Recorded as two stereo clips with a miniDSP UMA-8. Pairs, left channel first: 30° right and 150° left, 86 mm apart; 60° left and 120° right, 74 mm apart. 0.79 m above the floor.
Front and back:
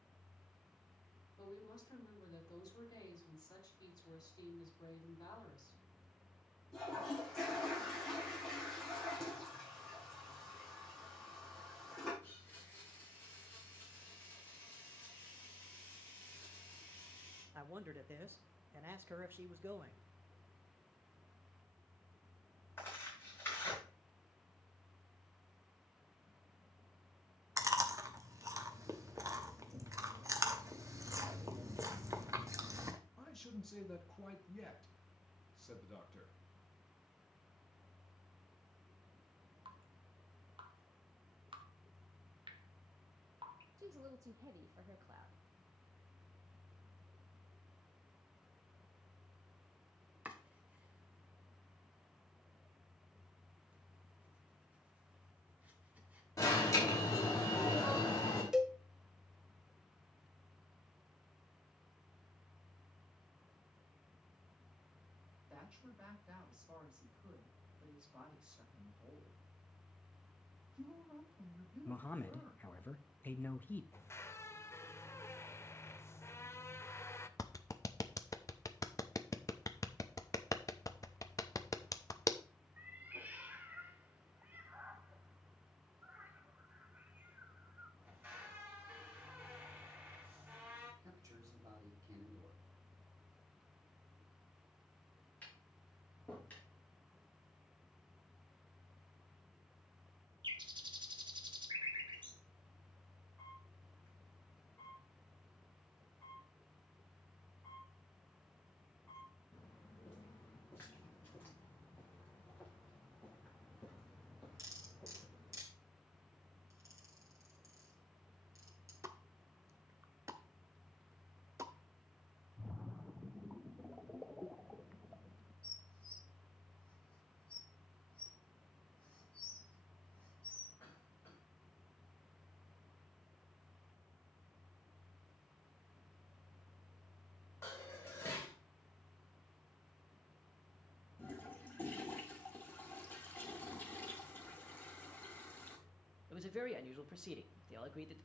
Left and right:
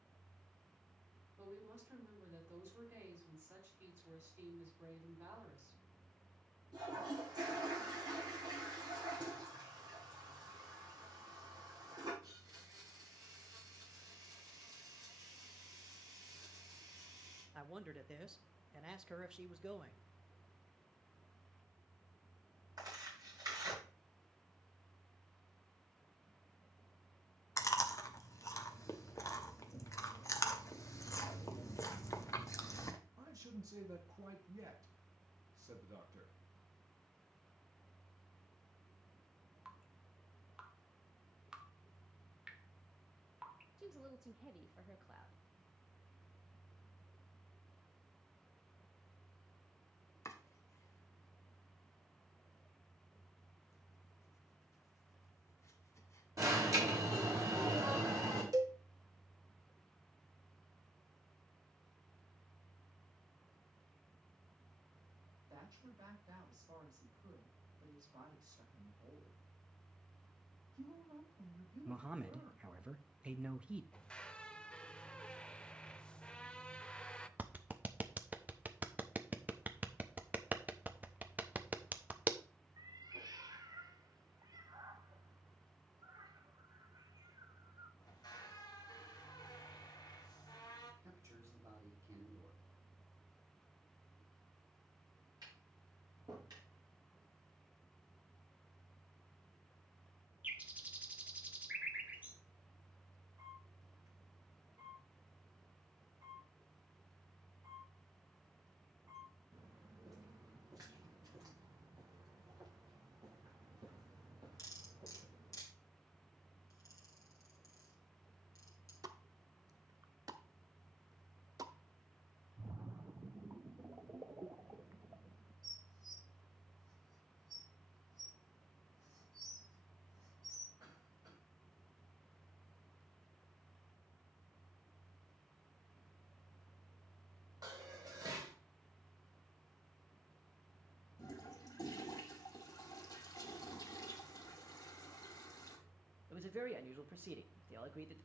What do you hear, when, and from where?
1.4 s a woman speaking: 70° right, 5.5 m
6.7 s a toilet flushing: 115° right, 6 m
12.2 s a blender: 95° right, 4.5 m
17.5 s a man speaking: 170° left, 0.8 m
22.8 s tearing paper: 95° right, 6.5 m
27.6 s chewing: 100° left, 1.0 m
33.2 s a man speaking: 115° right, 1.5 m
39.6 s dripping: 160° left, 1.0 m
43.8 s a woman speaking: 160° left, 0.8 m
50.2 s chopping: 85° left, 1.3 m
56.4 s an alarm: 80° right, 5 m
58.5 s a cowbell: 130° right, 0.9 m
65.5 s a woman speaking: 130° right, 4 m
71.8 s a man speaking: 65° right, 0.7 m
73.9 s a squeak: 5° right, 0.5 m
77.4 s a clap: 65° right, 0.7 m
82.8 s a cat meowing: 140° right, 0.9 m
88.0 s a squeak: 80° left, 3 m
91.0 s a man speaking: 165° right, 4.5 m
95.4 s tapping: 100° right, 5.5 m
100.4 s a bird: 170° left, 1.3 m
103.4 s a camera shutter: 95° right, 5.5 m
109.5 s footsteps: 85° right, 5.5 m; by 115.6 s 120° right, 6 m
114.6 s cutlery clinking: 100° left, 2.5 m
119.0 s a pop: 155° right, 0.7 m
122.6 s a splash: 120° right, 0.5 m
125.6 s dishes clattering: 105° right, 4.5 m
130.8 s a cough: 95° right, 6.5 m
137.6 s dishes clattering: 90° right, 2.5 m
141.2 s a toilet flushing: 40° left, 1.9 m
146.3 s a man speaking: 140° right, 1.0 m